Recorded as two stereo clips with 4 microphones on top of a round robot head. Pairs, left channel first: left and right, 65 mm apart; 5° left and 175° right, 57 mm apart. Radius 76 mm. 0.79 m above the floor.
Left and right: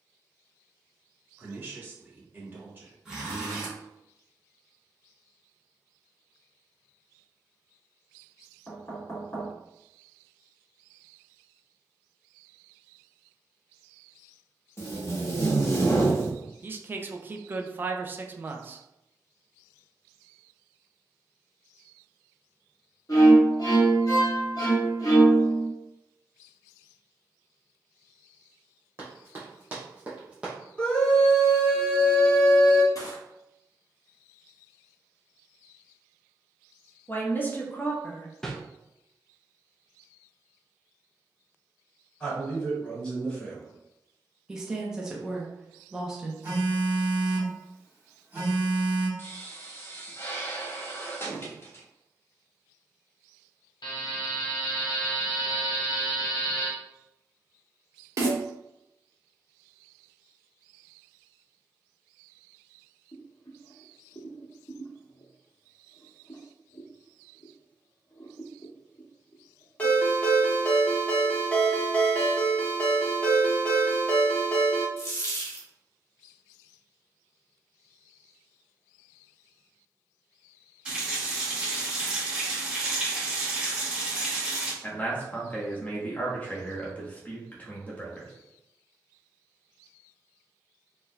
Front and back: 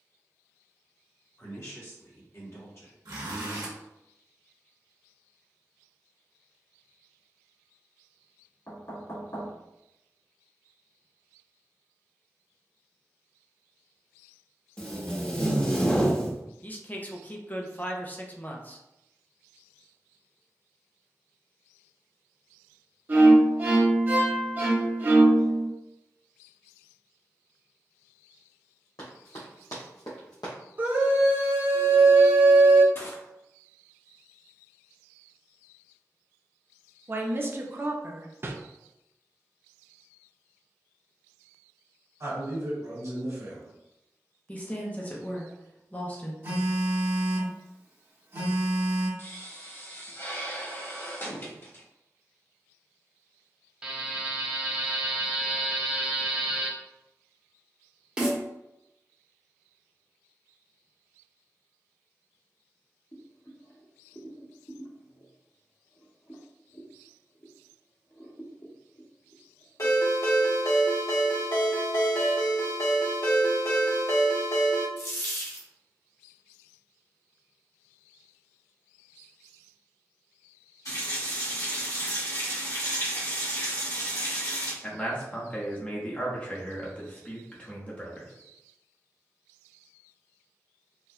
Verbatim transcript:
Perniciously indulgent. These cakes will keep good five or six months. Why, Mister Cropper. I believe it runs in the family. He stands, as it were, lost in thought. At last Pompey is made the arbitrator of the dispute between the brothers.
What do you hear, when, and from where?
1.4 s a woman speaking: 30° right, 1.7 m
3.0 s a zipper: 170° right, 1.2 m
8.7 s knocking: 40° left, 1.9 m
14.8 s tape being pulled: 70° left, 1.0 m
16.6 s a man speaking: 40° right, 0.6 m
23.1 s a violin: 130° left, 1.0 m
29.0 s running footsteps: 35° right, 1.7 m; by 30.6 s 15° right, 1.1 m
30.8 s a scream: 150° left, 0.6 m
33.0 s crushing: 55° left, 0.7 m
37.1 s a woman speaking: 145° left, 0.8 m
38.4 s a whoosh: 170° left, 0.5 m
42.2 s a man speaking: 160° left, 1.6 m
44.5 s a woman speaking: 20° right, 0.8 m
46.4 s a phone buzzing: 145° right, 1.7 m
49.2 s a pop: 45° left, 1.1 m
53.8 s a buzzer: 110° left, 0.9 m
58.2 s a snare drum: 105° right, 1.4 m
63.1 s boiling: 50° left, 0.8 m
69.8 s a ringtone: 25° left, 1.8 m
75.0 s a dropped coin: 45° left, 0.6 m
80.8 s a running tap: 15° right, 1.7 m
84.8 s a man speaking: 45° left, 0.9 m